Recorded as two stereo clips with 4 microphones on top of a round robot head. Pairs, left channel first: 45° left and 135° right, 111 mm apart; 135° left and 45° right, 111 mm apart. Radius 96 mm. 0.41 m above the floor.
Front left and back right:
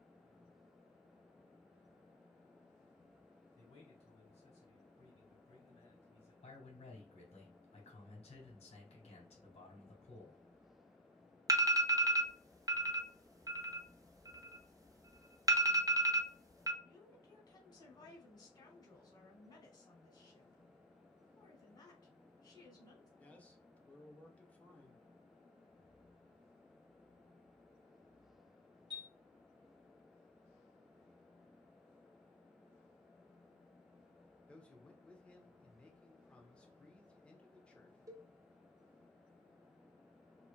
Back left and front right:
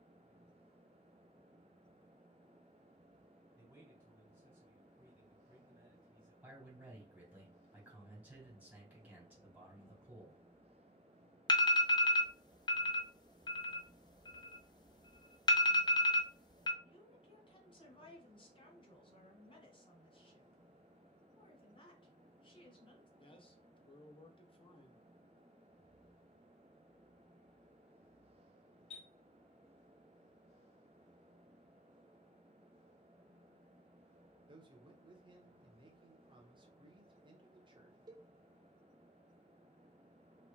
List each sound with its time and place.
3.5 s a man speaking: 35° left, 3 m
6.4 s a man speaking: 30° left, 3.5 m
11.5 s an alarm: 175° left, 0.8 m
16.8 s a woman speaking: 100° left, 2 m
23.2 s a man speaking: 120° left, 1.3 m
28.9 s a chime: 170° left, 0.9 m
34.5 s a man speaking: 30° right, 1.1 m
38.1 s a cowbell: 80° right, 1.1 m